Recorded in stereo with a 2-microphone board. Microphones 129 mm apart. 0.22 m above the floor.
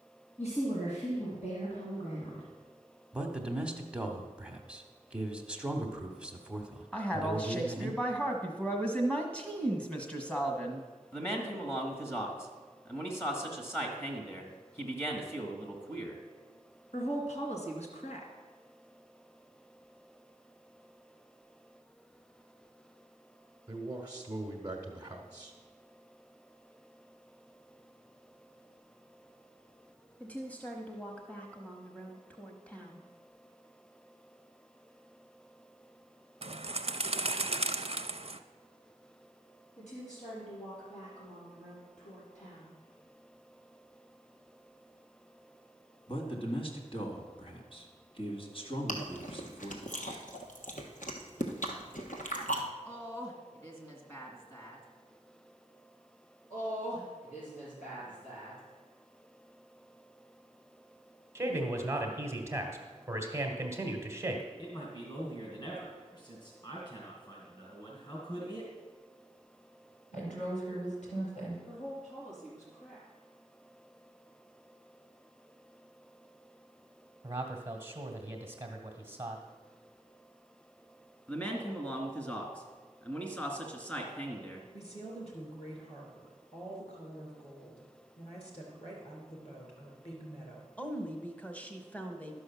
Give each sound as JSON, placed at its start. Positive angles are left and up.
{"t": 0.4, "sound": "a woman speaking", "side_deg": 55, "distance_m": 2.5}
{"t": 3.1, "sound": "a man speaking", "side_deg": -10, "distance_m": 1.1}
{"t": 6.9, "sound": "a woman speaking", "side_deg": 10, "distance_m": 1.4}
{"t": 11.1, "sound": "a man speaking", "side_deg": 20, "distance_m": 1.9}
{"t": 16.9, "sound": "a woman speaking", "side_deg": 60, "distance_m": 2.5}
{"t": 23.7, "sound": "a man speaking", "side_deg": -15, "distance_m": 1.3}
{"t": 30.2, "sound": "a woman speaking", "side_deg": 10, "distance_m": 1.0}
{"t": 36.4, "sound": "a bird", "side_deg": -50, "distance_m": 0.5}
{"t": 39.8, "sound": "a woman speaking", "side_deg": 65, "distance_m": 5.5}
{"t": 46.1, "sound": "a man speaking", "side_deg": 45, "distance_m": 2.0}
{"t": 48.9, "sound": "chewing", "side_deg": 85, "distance_m": 1.3}
{"t": 52.9, "sound": "a woman speaking", "side_deg": 20, "distance_m": 2.0}
{"t": 56.5, "sound": "a woman speaking", "side_deg": 75, "distance_m": 5.0}
{"t": 61.4, "sound": "a man speaking", "side_deg": -20, "distance_m": 1.2}
{"t": 64.6, "sound": "a man speaking", "side_deg": 35, "distance_m": 3.0}
{"t": 70.1, "sound": "a woman speaking", "side_deg": 65, "distance_m": 5.0}
{"t": 71.7, "sound": "a woman speaking", "side_deg": 70, "distance_m": 5.5}
{"t": 77.2, "sound": "a man speaking", "side_deg": -20, "distance_m": 1.5}
{"t": 81.3, "sound": "a man speaking", "side_deg": 15, "distance_m": 2.0}
{"t": 84.7, "sound": "a woman speaking", "side_deg": 55, "distance_m": 3.5}
{"t": 90.8, "sound": "a woman speaking", "side_deg": 10, "distance_m": 1.0}